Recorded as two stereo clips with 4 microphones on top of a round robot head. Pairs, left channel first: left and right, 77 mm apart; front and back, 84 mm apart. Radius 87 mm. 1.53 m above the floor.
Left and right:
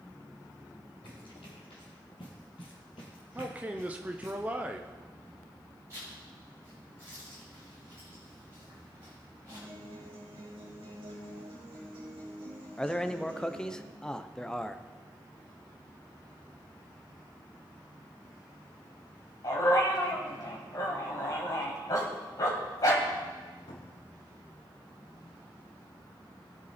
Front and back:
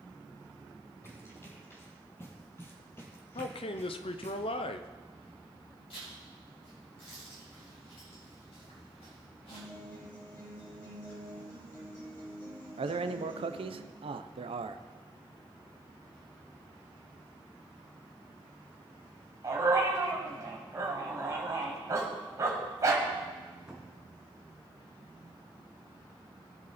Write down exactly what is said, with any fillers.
How came this creature alive? Are there any more cookies? Ah, there are.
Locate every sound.
1.0 s running footsteps: 55° left, 4 m
3.4 s a man speaking: 15° right, 0.8 m
5.9 s a zipper: 30° right, 5 m
9.5 s a guitar: 65° right, 5.5 m
12.8 s a man speaking: 170° left, 0.8 m
19.4 s a dog barking: 125° left, 2.5 m
23.7 s a cupboard door: 95° left, 1.3 m